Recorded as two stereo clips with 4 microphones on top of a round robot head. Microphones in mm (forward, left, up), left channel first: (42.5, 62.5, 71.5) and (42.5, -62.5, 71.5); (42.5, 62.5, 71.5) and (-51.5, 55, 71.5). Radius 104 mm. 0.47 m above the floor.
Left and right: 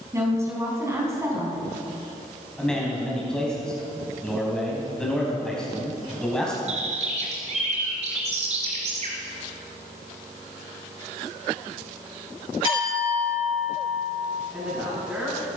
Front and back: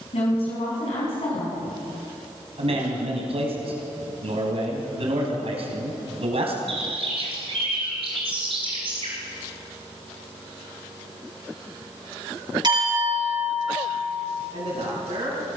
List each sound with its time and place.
0.1 s a woman speaking: 20° right, 4.5 m
2.6 s a man speaking: 175° left, 4 m
6.7 s a bird: 135° right, 3 m
12.6 s a clink: 145° left, 6.5 m
14.5 s a man speaking: 170° right, 5.5 m